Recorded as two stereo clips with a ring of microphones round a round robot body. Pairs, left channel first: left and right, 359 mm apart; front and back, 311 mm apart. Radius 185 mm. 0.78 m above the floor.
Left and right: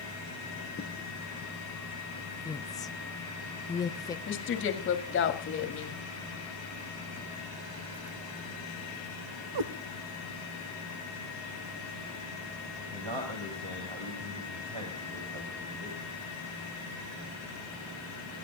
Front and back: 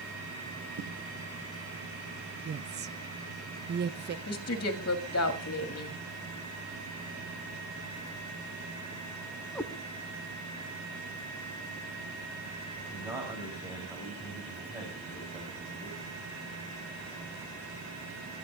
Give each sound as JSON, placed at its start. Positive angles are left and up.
{"t": 0.8, "sound": "footsteps", "azimuth_deg": 155, "distance_m": 3.0}
{"t": 2.5, "sound": "a woman speaking", "azimuth_deg": 160, "distance_m": 0.6}
{"t": 4.3, "sound": "a woman speaking", "azimuth_deg": 35, "distance_m": 2.0}
{"t": 9.6, "sound": "a cat meowing", "azimuth_deg": -85, "distance_m": 0.7}
{"t": 12.8, "sound": "a man speaking", "azimuth_deg": -100, "distance_m": 3.5}